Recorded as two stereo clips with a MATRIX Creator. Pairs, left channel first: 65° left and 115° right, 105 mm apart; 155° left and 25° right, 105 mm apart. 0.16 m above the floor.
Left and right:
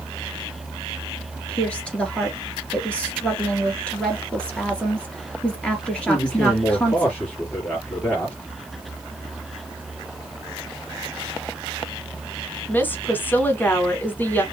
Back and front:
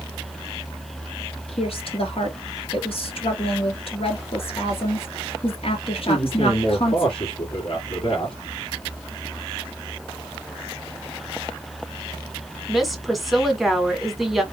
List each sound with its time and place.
1.5 s a woman speaking: 145° left, 2.5 m
6.1 s a man speaking: 140° left, 3 m
12.7 s a woman speaking: 65° left, 1.5 m